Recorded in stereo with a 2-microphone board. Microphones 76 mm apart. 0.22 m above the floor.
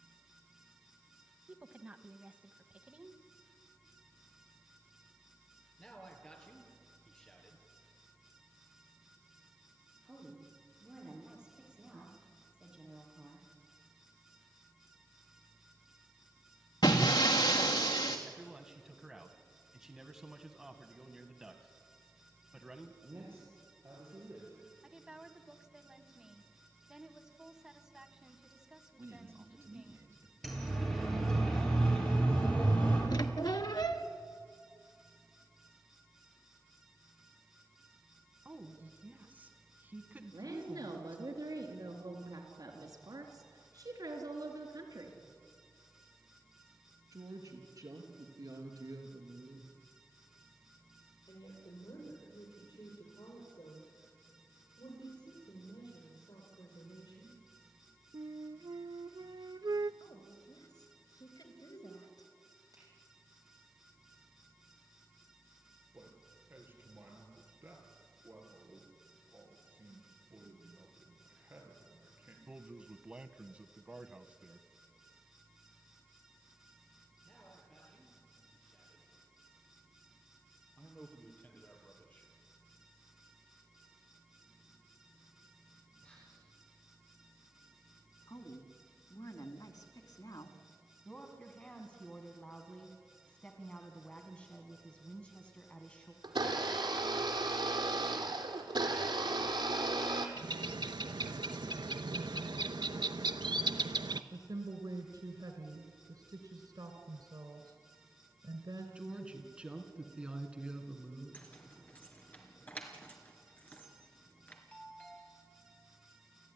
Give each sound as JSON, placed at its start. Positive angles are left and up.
{"t": 1.5, "sound": "a woman speaking", "side_deg": -20, "distance_m": 1.1}
{"t": 5.8, "sound": "a man speaking", "side_deg": 15, "distance_m": 4.5}
{"t": 10.1, "sound": "a woman speaking", "side_deg": -10, "distance_m": 6.0}
{"t": 16.8, "sound": "breaking glass", "side_deg": 80, "distance_m": 3.0}
{"t": 18.3, "sound": "a man speaking", "side_deg": -5, "distance_m": 1.5}
{"t": 23.0, "sound": "a man speaking", "side_deg": -35, "distance_m": 6.5}
{"t": 24.8, "sound": "a woman speaking", "side_deg": -10, "distance_m": 1.7}
{"t": 29.0, "sound": "a man speaking", "side_deg": -35, "distance_m": 1.9}
{"t": 30.4, "sound": "a siren", "side_deg": 0, "distance_m": 6.0}
{"t": 33.1, "sound": "a squeak", "side_deg": 65, "distance_m": 1.1}
{"t": 38.5, "sound": "a woman speaking", "side_deg": -25, "distance_m": 2.0}
{"t": 40.3, "sound": "a woman speaking", "side_deg": -60, "distance_m": 4.0}
{"t": 47.1, "sound": "a woman speaking", "side_deg": -55, "distance_m": 3.5}
{"t": 51.3, "sound": "a woman speaking", "side_deg": 80, "distance_m": 6.0}
{"t": 58.1, "sound": "a flute", "side_deg": -70, "distance_m": 0.6}
{"t": 60.0, "sound": "a woman speaking", "side_deg": 65, "distance_m": 3.0}
{"t": 62.7, "sound": "a finger snap", "side_deg": -50, "distance_m": 8.0}
{"t": 65.9, "sound": "a man speaking", "side_deg": -30, "distance_m": 5.0}
{"t": 72.5, "sound": "a man speaking", "side_deg": -20, "distance_m": 1.2}
{"t": 77.2, "sound": "a man speaking", "side_deg": 15, "distance_m": 5.0}
{"t": 80.8, "sound": "a man speaking", "side_deg": 20, "distance_m": 4.5}
{"t": 86.0, "sound": "whispering", "side_deg": 15, "distance_m": 10.0}
{"t": 88.3, "sound": "a woman speaking", "side_deg": 55, "distance_m": 1.9}
{"t": 91.0, "sound": "a woman speaking", "side_deg": 15, "distance_m": 2.0}
{"t": 96.2, "sound": "a blender", "side_deg": -85, "distance_m": 2.5}
{"t": 100.4, "sound": "a bird", "side_deg": -80, "distance_m": 0.8}
{"t": 104.3, "sound": "a woman speaking", "side_deg": -60, "distance_m": 2.0}
{"t": 109.0, "sound": "a woman speaking", "side_deg": -15, "distance_m": 2.5}
{"t": 111.3, "sound": "keys jangling", "side_deg": 20, "distance_m": 2.5}
{"t": 114.7, "sound": "a doorbell", "side_deg": 15, "distance_m": 3.5}